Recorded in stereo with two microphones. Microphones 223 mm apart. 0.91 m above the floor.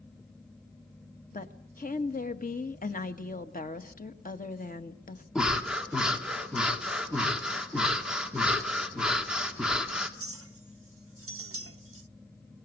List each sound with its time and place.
1.3 s a woman speaking: 40° left (ahead or behind), 1.5 m
5.3 s breathing: 5° right (ahead or behind), 2 m
10.2 s a clink: 75° right (ahead or behind), 0.6 m